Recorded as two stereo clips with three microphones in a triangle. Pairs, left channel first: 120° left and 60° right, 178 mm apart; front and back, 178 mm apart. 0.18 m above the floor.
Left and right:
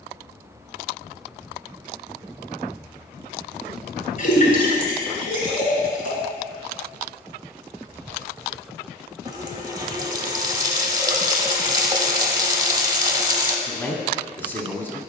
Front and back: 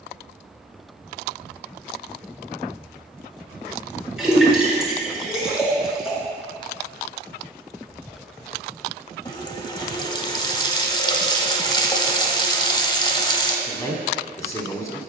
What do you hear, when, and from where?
4.2 s a splash: 95° left, 1.9 m
9.2 s a running tap: 25° right, 0.9 m
13.7 s a man speaking: 50° left, 1.1 m